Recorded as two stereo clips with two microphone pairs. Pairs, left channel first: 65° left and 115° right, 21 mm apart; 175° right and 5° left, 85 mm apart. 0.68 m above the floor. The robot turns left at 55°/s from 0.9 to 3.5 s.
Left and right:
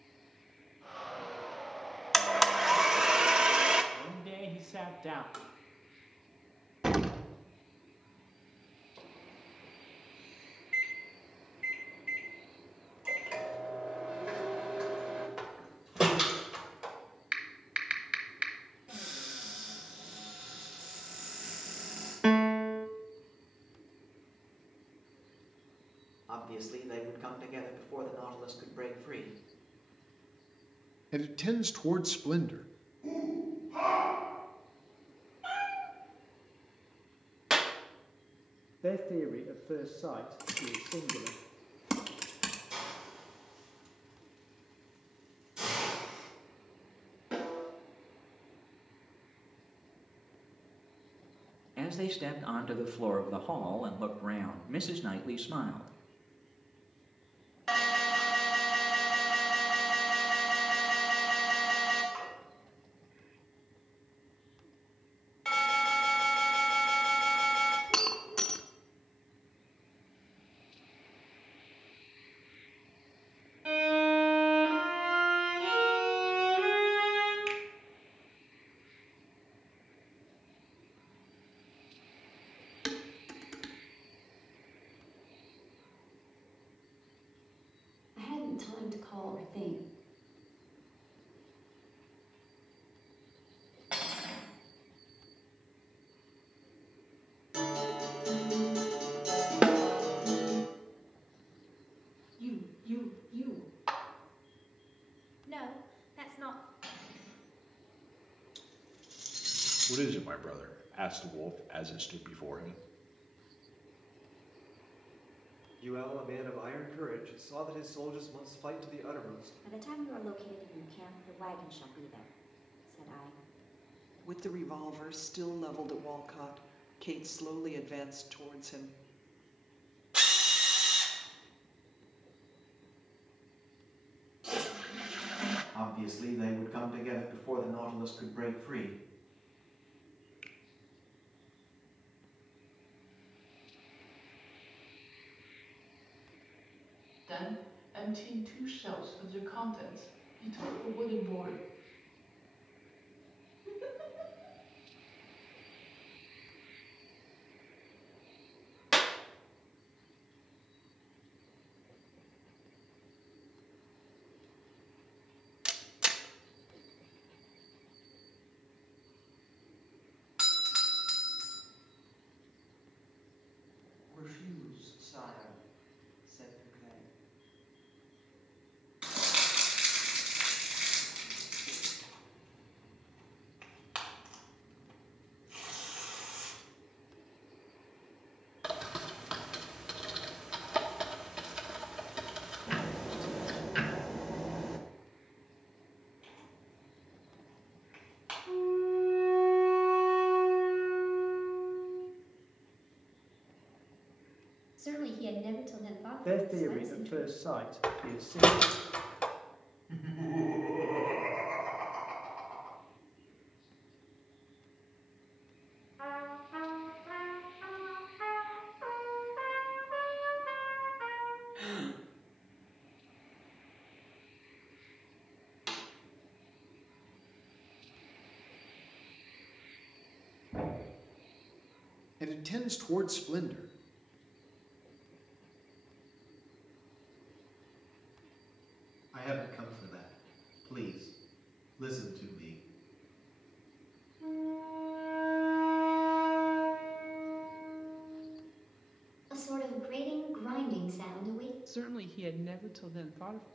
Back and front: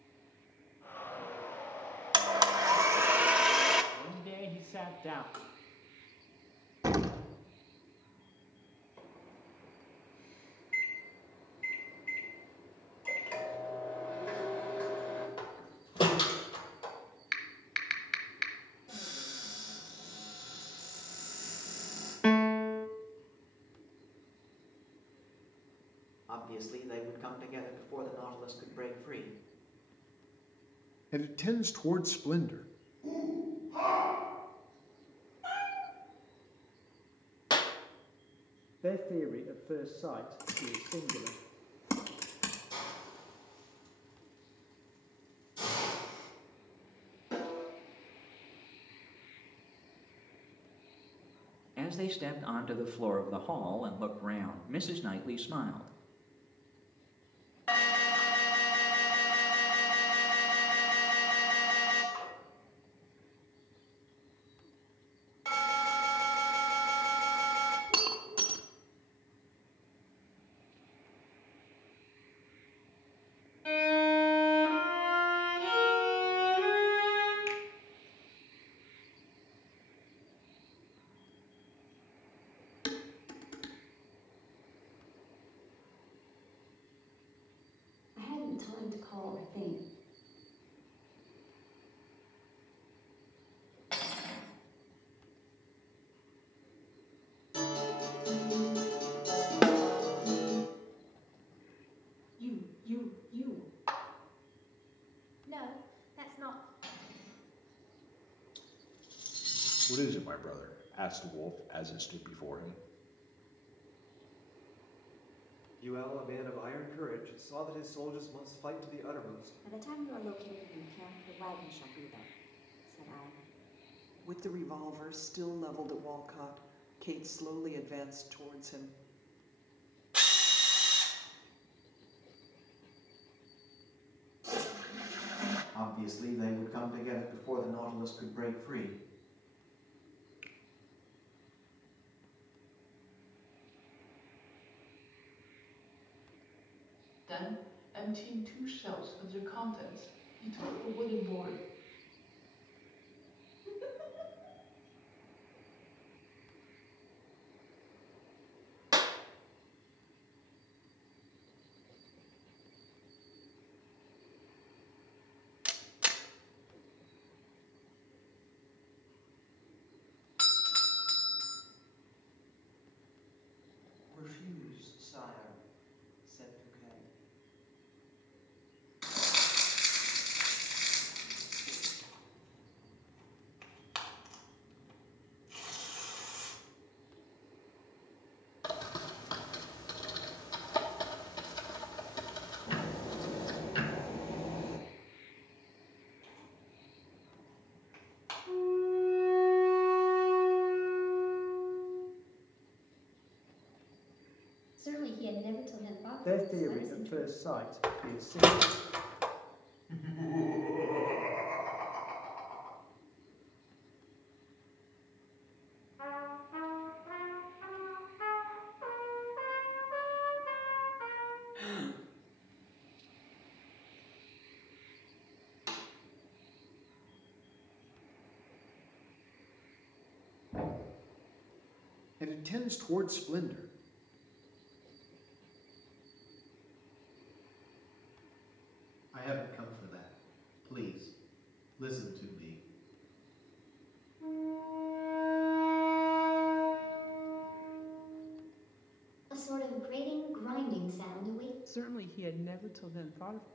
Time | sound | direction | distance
2.1 | a blender | 5° right | 0.8 m
3.9 | a man speaking | 145° right | 0.8 m
5.3 | tapping | 60° right | 2.5 m
6.8 | an explosion | 45° right | 0.5 m
9.0 | a microwave | 105° right | 2.5 m
15.4 | a door slam | 175° right | 2.0 m
17.3 | typing on a keyboard | 90° right | 1.2 m
18.9 | a cupboard door | 130° right | 5.5 m
22.2 | a piano | 110° right | 0.6 m
26.3 | a man speaking | 110° right | 2 m
31.1 | a man speaking | 160° right | 0.6 m
33.0 | a shout | 150° right | 4 m
35.4 | a cat meowing | 125° right | 6 m
37.5 | a clap | 175° right | 0.6 m
38.8 | a man speaking | 65° right | 0.8 m
40.4 | typing on a keyboard | 165° right | 1.0 m
42.7 | a hiss | 165° right | 2.5 m
47.3 | a snare drum | 130° right | 6 m
51.8 | a man speaking | 70° right | 1.0 m
57.7 | an alarm | 140° left | 1.8 m
62.1 | a splash | 115° right | 4.5 m
65.5 | an alarm | 145° left | 3 m
67.9 | breaking glass | 5° left | 0.7 m
73.7 | a violin | 105° right | 3 m
77.5 | a finger snap | 50° right | 1.6 m
82.8 | dishes clattering | 170° left | 1.0 m
88.2 | a woman speaking | 55° right | 3 m
93.9 | cutlery clinking | 95° right | 2 m
97.5 | a guitar | 155° right | 6 m
99.6 | a snare drum | 85° right | 1.0 m
102.4 | a woman speaking | 110° right | 6 m
103.9 | a clap | 55° right | 1.3 m
105.5 | a woman speaking | 30° right | 1.4 m
106.8 | cutlery clinking | 150° right | 4 m
108.5 | cutlery clinking | 175° left | 0.8 m
109.9 | a man speaking | 150° right | 1.0 m
115.8 | a man speaking | 115° right | 1.7 m
119.6 | a woman speaking | 140° left | 1.8 m
124.2 | a woman speaking | 15° right | 0.9 m
130.1 | a drill | 75° right | 1.6 m
134.4 | a toilet flushing | 50° right | 0.7 m
135.7 | a man speaking | 135° right | 4 m
140.4 | a finger snap | 70° left | 0.9 m
147.3 | a woman speaking | 100° right | 5 m
150.6 | a whoosh | 175° left | 3.5 m
153.7 | a giggle | 110° right | 4 m
158.9 | a clap | 20° right | 0.5 m
165.7 | a camera shutter | 70° right | 0.6 m
170.4 | a doorbell | 125° right | 1.3 m
174.1 | a woman speaking | 95° right | 4 m
179.0 | crumpling | 90° right | 3 m
182.0 | tearing paper | 85° right | 2.5 m
188.6 | a bird | 160° right | 1.1 m
192.7 | ticking | straight behind | 1.3 m
196.2 | tearing paper | 125° right | 4 m
198.5 | a flute | 95° right | 2.5 m
204.8 | a woman speaking | 170° left | 3 m
206.2 | a man speaking | 135° right | 1.1 m
207.8 | a door slam | 85° left | 0.8 m
209.9 | laughter | 110° right | 5 m
216.0 | a trumpet | 160° left | 2 m
221.6 | a gasp | 105° right | 1.5 m
225.7 | a snare drum | 30° right | 1.1 m
230.5 | a thud | 85° right | 4 m
232.2 | a man speaking | 15° right | 0.9 m
239.1 | a man speaking | 165° right | 5.5 m
244.2 | a flute | 115° right | 6 m
249.3 | a woman speaking | 165° left | 3 m
251.7 | a woman speaking | 170° right | 0.6 m